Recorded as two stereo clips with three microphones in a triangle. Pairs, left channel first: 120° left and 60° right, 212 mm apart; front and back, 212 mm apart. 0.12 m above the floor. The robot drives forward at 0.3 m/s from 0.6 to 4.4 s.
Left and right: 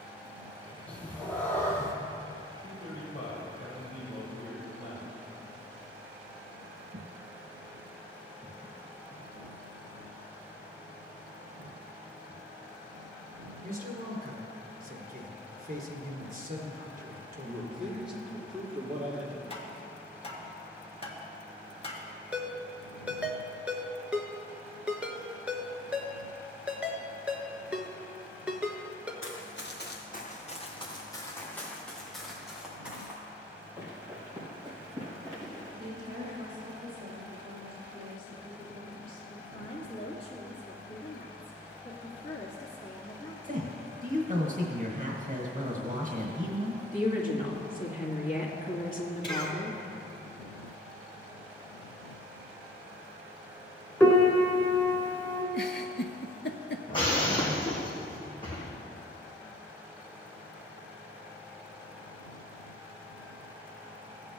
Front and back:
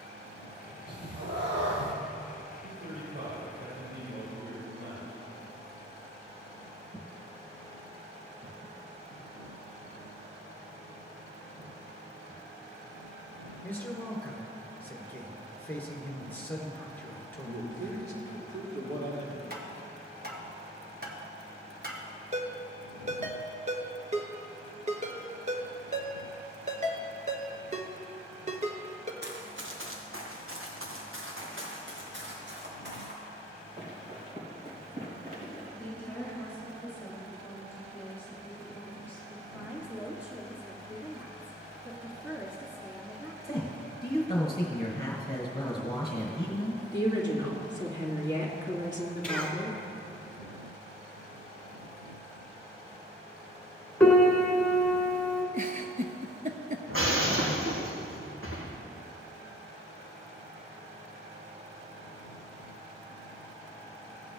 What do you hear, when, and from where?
0.9 s a cat meowing: 155° right, 1.4 m; by 1.9 s 160° right, 1.7 m
2.6 s a man speaking: 155° left, 4 m; by 5.2 s 160° left, 4.5 m
6.9 s footsteps: 95° right, 1.0 m; by 13.3 s straight behind, 5 m
13.6 s a man speaking: 80° right, 1.5 m
17.4 s a man speaking: 145° right, 3.5 m
19.5 s tapping: 175° left, 1.5 m
22.3 s a ringtone: 145° right, 1.1 m
29.2 s running footsteps: 140° left, 1.8 m; by 35.7 s 130° right, 6 m
35.8 s a woman speaking: 75° right, 1.9 m
39.3 s a woman speaking: 105° left, 1.7 m
43.4 s a man speaking: 45° right, 1.4 m
46.9 s a woman speaking: 125° left, 1.9 m
49.2 s a cough: 80° left, 1.9 m
54.0 s a piano: 60° left, 1.4 m
55.5 s a giggle: 135° left, 0.7 m
56.9 s breaking glass: 170° right, 2.5 m